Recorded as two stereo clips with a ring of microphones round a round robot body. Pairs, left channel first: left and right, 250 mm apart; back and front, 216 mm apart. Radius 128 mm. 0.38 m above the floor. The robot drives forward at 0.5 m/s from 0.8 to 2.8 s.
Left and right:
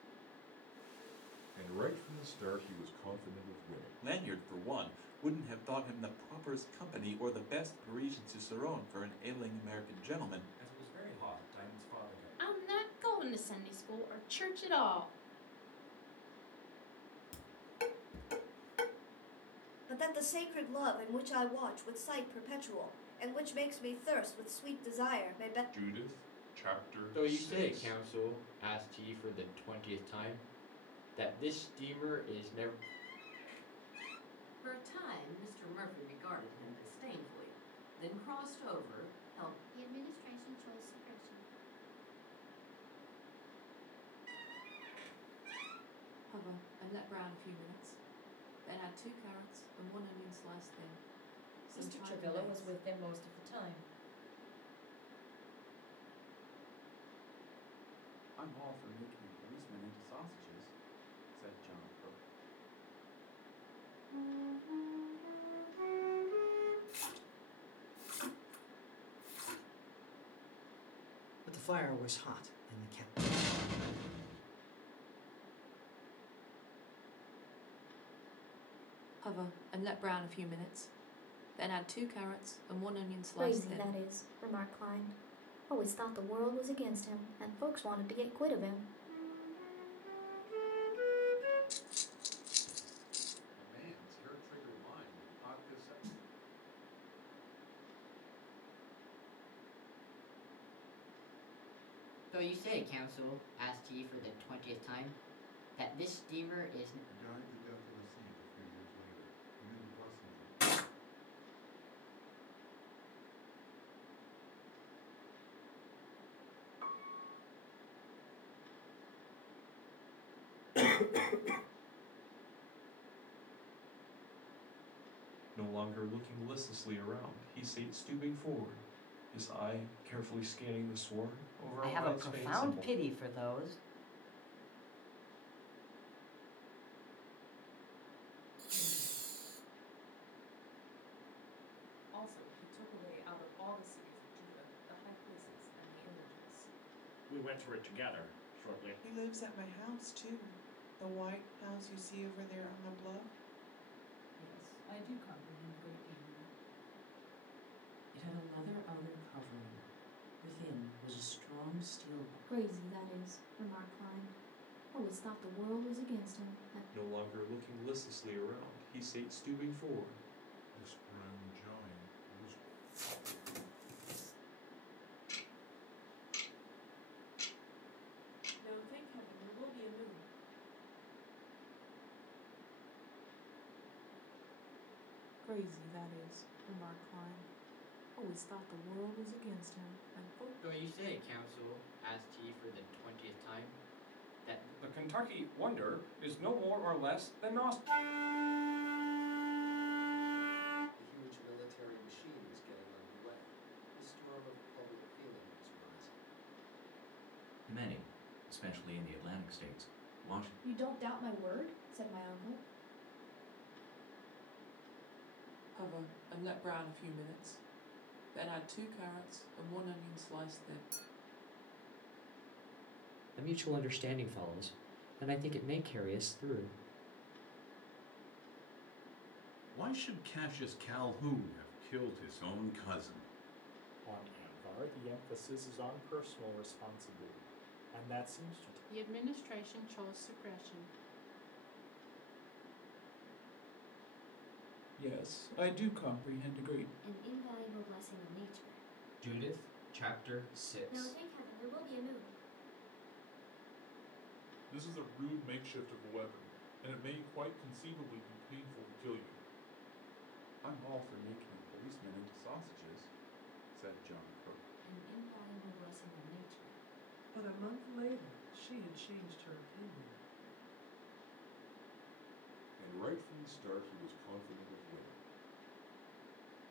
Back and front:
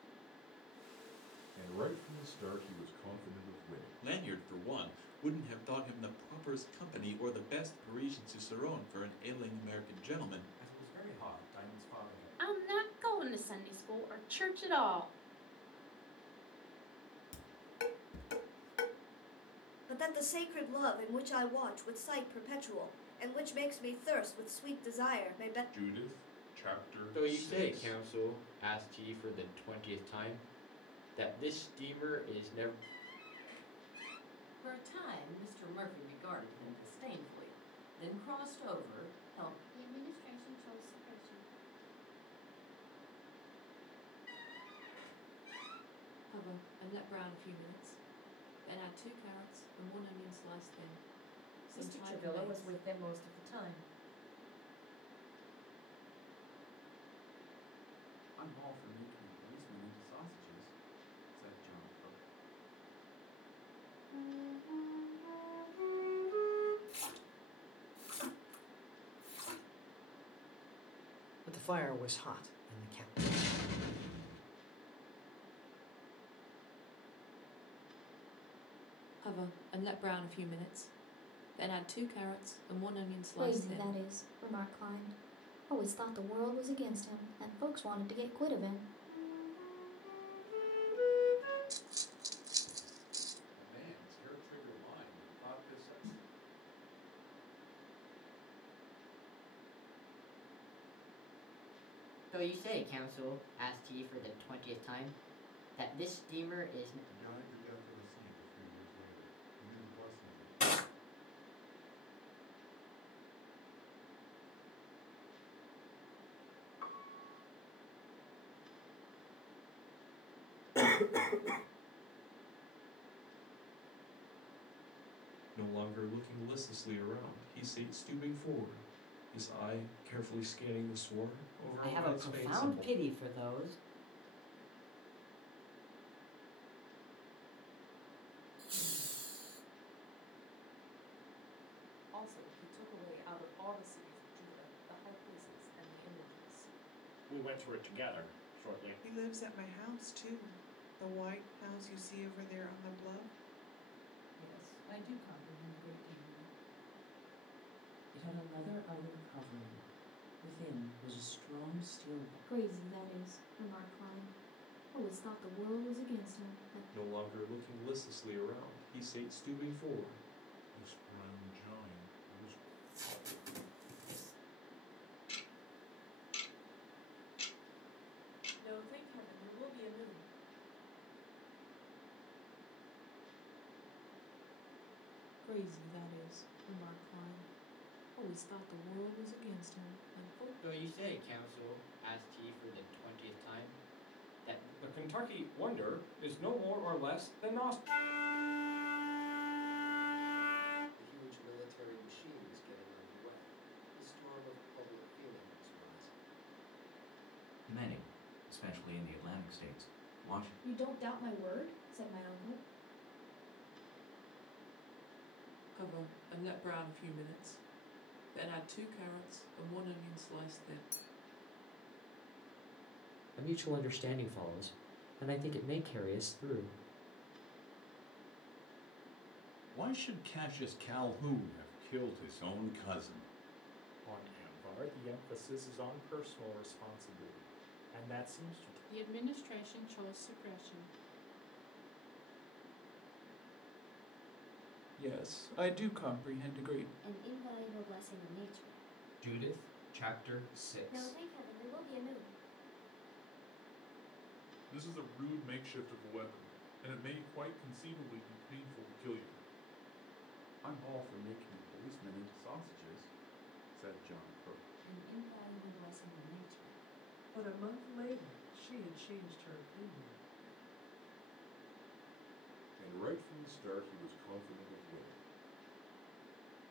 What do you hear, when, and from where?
1.6 s a man speaking: 60° right, 2 m; by 3.9 s 80° right, 2.0 m
4.0 s a man speaking: 165° right, 1.1 m
10.6 s a man speaking: 125° right, 3 m
12.4 s a woman speaking: 75° left, 1.2 m
17.3 s dishes clattering: 145° left, 1.5 m
19.9 s a woman speaking: 145° left, 1.2 m
25.7 s a man speaking: 125° right, 2 m
27.1 s a man speaking: 140° left, 1.2 m
32.8 s a squeak: 110° left, 1.7 m
34.6 s a woman speaking: 130° left, 2.5 m
39.7 s a woman speaking: 85° right, 1.9 m
44.3 s a squeak: 95° right, 1.8 m
46.3 s a woman speaking: 155° right, 1.1 m
51.8 s a woman speaking: 65° right, 1.3 m
58.4 s a man speaking: straight behind, 1.9 m
64.1 s a flute: 125° right, 2.5 m
66.9 s a splash: 115° left, 2.5 m
71.5 s a man speaking: 95° left, 1.1 m
73.2 s an explosion: straight behind, 1.4 m
79.2 s a woman speaking: 175° left, 0.8 m
83.4 s a woman speaking: 20° right, 0.8 m
89.1 s a flute: 150° right, 2 m
91.7 s a dropped coin: 75° left, 0.6 m
93.5 s a man speaking: 120° left, 3 m
96.0 s a snare drum: 100° right, 0.8 m
102.3 s a man speaking: 100° left, 3 m
107.1 s a man speaking: 130° left, 1.9 m
110.6 s crushing: 135° left, 2 m
116.8 s a piano: 160° right, 1.1 m
120.8 s a cough: 110° left, 0.9 m
125.5 s a man speaking: 175° right, 1.9 m
131.8 s a man speaking: 5° left, 0.9 m
138.6 s laughter: 55° right, 1.4 m
142.1 s a woman speaking: 70° left, 1.0 m
147.3 s a man speaking: 120° left, 2.5 m
149.0 s a woman speaking: 150° left, 1.1 m
154.4 s a woman speaking: 150° left, 2 m
158.1 s a woman speaking: 65° right, 1.5 m
162.5 s a woman speaking: 140° right, 1.1 m
166.9 s a man speaking: 115° right, 1.6 m
170.7 s a man speaking: 135° left, 3.5 m
172.7 s tape being pulled: 40° right, 1.0 m
175.3 s ticking: 155° left, 1.3 m
178.6 s a woman speaking: 145° left, 2.5 m
185.4 s a woman speaking: 165° right, 0.9 m
190.6 s a man speaking: 125° left, 3 m
194.8 s a man speaking: 125° right, 1.4 m
197.9 s a flute: 160° right, 1.1 m
201.0 s a man speaking: 135° left, 3 m
207.7 s a man speaking: 115° right, 2.5 m
210.6 s a woman speaking: 130° right, 1.2 m
215.8 s a woman speaking: 155° right, 1.1 m
220.9 s a clink: 120° right, 2.5 m
223.4 s a man speaking: 110° right, 0.9 m
229.8 s a man speaking: 115° left, 2 m
234.1 s a man speaking: 95° right, 0.8 m
238.9 s a woman speaking: 170° left, 1.0 m
245.0 s a woman speaking: 85° left, 1.0 m
247.0 s a woman speaking: 115° left, 2.5 m
249.2 s a man speaking: 125° right, 2.5 m
250.9 s a woman speaking: 85° right, 1.8 m
254.7 s a man speaking: 85° right, 1.1 m
260.6 s a man speaking: 85° right, 1.4 m
264.8 s a woman speaking: 135° left, 3.5 m
267.3 s a woman speaking: 85° right, 1.8 m
272.8 s a man speaking: 65° right, 1.4 m